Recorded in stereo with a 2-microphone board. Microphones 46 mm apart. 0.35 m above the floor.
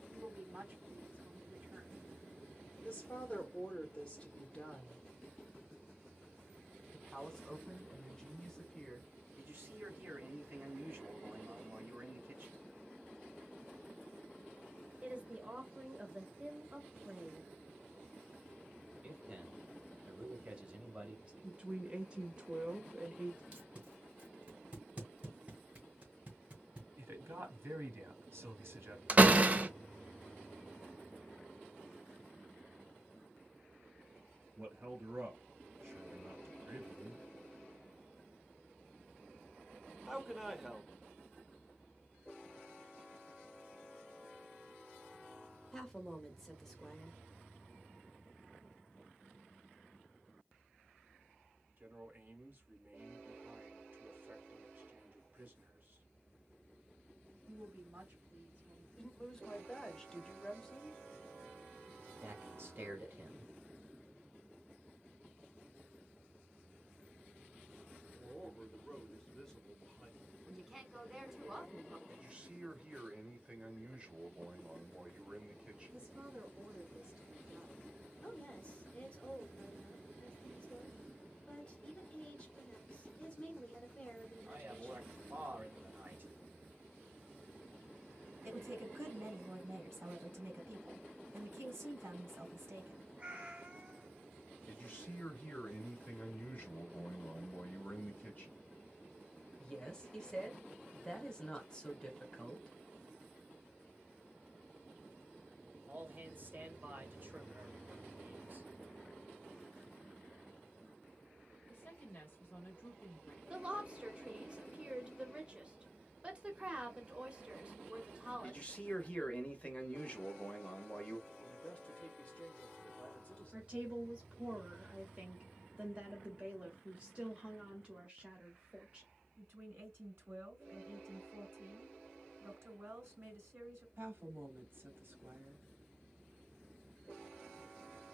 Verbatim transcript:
It will be much when he comes return. His father ordered this to be done. The palace opened and the genius appeared. Did you see or hear anything unusual going on while you were in the kitchen? It is the offering of the hymn of praise. If then, it really catches anybody. Between eighteen twelve and eighteen. If it got very damp, Sylvie suggested. What held her up? Surely not too gravely. How can I help? Half a moment, said the squire. General Ames remained behind to effect an exchange of prisoners. You will be much pleased when you didn't lose my badge, did you, Remsen? Dakin stared at him. Moreover, the road is visible behind you. You can't go there too often. Did you see or hear anything unusual going on while you were in the kitchen? His father ordered this to be done. Oh yes, it's old, but even age, perhaps, is mainly an affair of the imagination. I have worked far into the night. It would take a good many Lord Mayors, however, to make a people, and the king soon found himself mistaken. Did you see or hear anything unusual going on while you were in the kitchen? Yes, he said. That is not so difficult. All hands stand by to trim her. The second nest was on a drooping branch. The lobster trees appeared the richest, but the crab and oysters were the tallest. Did you see or hear anything unusual going on while you... Best to take exchange of the private citizens. Our table was poorer, I think, than that of the bailiff who still hung on to our shattered fortune. Between eighteen twelve and eighteen fourteen, Doctor Wells made a series of... Half a moment, said the squire.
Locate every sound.
0.1 s a woman speaking: 45° right (ahead or behind), 2.5 m
2.8 s a woman speaking: 20° left (ahead or behind), 1.4 m
6.9 s a man speaking: 10° left (ahead or behind), 1.6 m
9.4 s a man speaking: 40° right (ahead or behind), 2.5 m
15.0 s a woman speaking: 25° right (ahead or behind), 0.9 m
19.0 s a man speaking: 25° right (ahead or behind), 1.6 m
21.4 s a woman speaking: 20° right (ahead or behind), 0.8 m
23.5 s tape being pulled: 40° right (ahead or behind), 2.5 m
27.0 s a man speaking: 60° right (ahead or behind), 2.0 m
29.1 s a door slam: 35° right (ahead or behind), 0.7 m
34.6 s a man speaking: 65° right (ahead or behind), 3 m
40.1 s a man speaking: 5° right (ahead or behind), 0.9 m
45.7 s a woman speaking: 5° left (ahead or behind), 0.8 m
51.8 s a man speaking: 45° right (ahead or behind), 2.5 m
57.5 s a woman speaking: 40° right (ahead or behind), 2 m
59.0 s a woman speaking: 15° left (ahead or behind), 1.1 m
62.2 s a man speaking: 55° right (ahead or behind), 1.9 m
68.1 s a man speaking: 5° left (ahead or behind), 1.0 m
70.5 s a woman speaking: 5° right (ahead or behind), 1.7 m
72.1 s a man speaking: 15° right (ahead or behind), 1.4 m
75.9 s a woman speaking: 35° right (ahead or behind), 2.5 m
78.2 s a woman speaking: 20° left (ahead or behind), 1.4 m
84.4 s a man speaking: 40° right (ahead or behind), 1.3 m
88.4 s a woman speaking: 55° right (ahead or behind), 3 m
93.2 s a cat meowing: 30° right (ahead or behind), 1.9 m
94.7 s a man speaking: 40° left (ahead or behind), 1.5 m
99.6 s a woman speaking: 15° left (ahead or behind), 1.4 m
105.9 s a man speaking: 45° right (ahead or behind), 1.3 m
111.7 s a woman speaking: 35° left (ahead or behind), 1.1 m
113.5 s a woman speaking: 20° right (ahead or behind), 1.0 m
118.4 s a man speaking: 30° left (ahead or behind), 1.0 m
121.3 s a man speaking: 25° left (ahead or behind), 0.9 m
123.5 s a woman speaking: 25° right (ahead or behind), 1.6 m
129.4 s a woman speaking: 55° right (ahead or behind), 3 m
134.0 s a woman speaking: 50° right (ahead or behind), 1.7 m